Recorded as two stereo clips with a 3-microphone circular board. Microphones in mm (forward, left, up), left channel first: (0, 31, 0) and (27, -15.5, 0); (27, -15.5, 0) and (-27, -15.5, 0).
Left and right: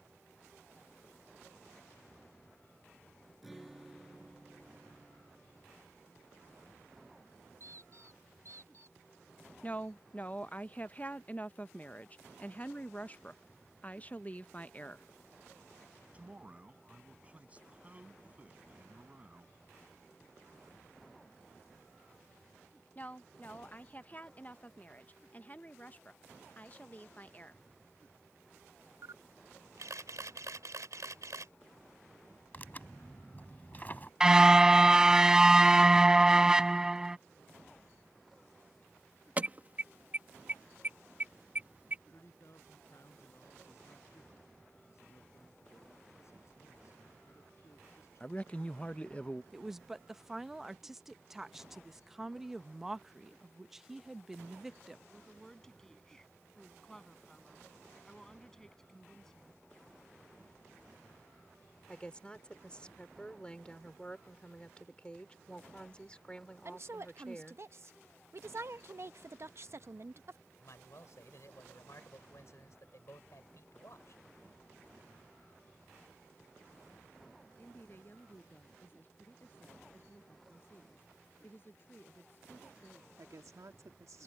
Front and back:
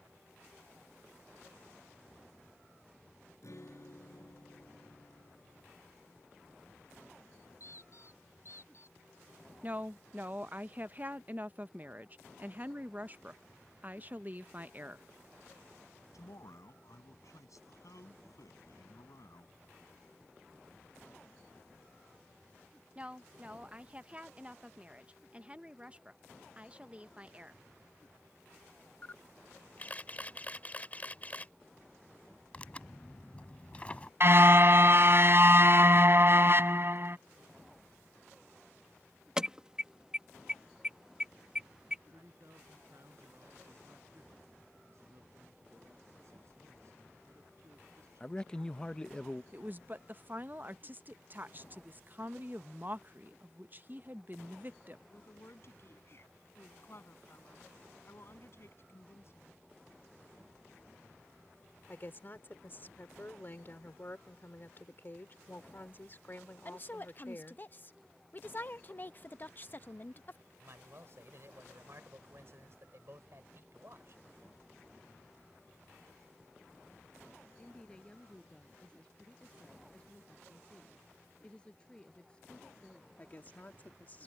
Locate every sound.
3.4 s a guitar: 25° left
7.6 s a squeak: 30° right
9.6 s a woman speaking: 155° left
16.1 s a man speaking: 5° left
22.9 s a woman speaking: 140° left
29.0 s a camera shutter: 60° right
32.5 s tearing paper: 65° left
34.2 s a car horn: 140° right
39.4 s an alarm: 110° right
42.1 s a man speaking: 150° left
48.2 s a man speaking: 65° left
49.5 s a woman speaking: 140° right
55.1 s a woman speaking: 40° left
61.9 s a woman speaking: 50° left
66.7 s a woman speaking: 45° right
70.6 s a man speaking: 145° left
77.6 s a woman speaking: 70° left
83.2 s a woman speaking: 60° right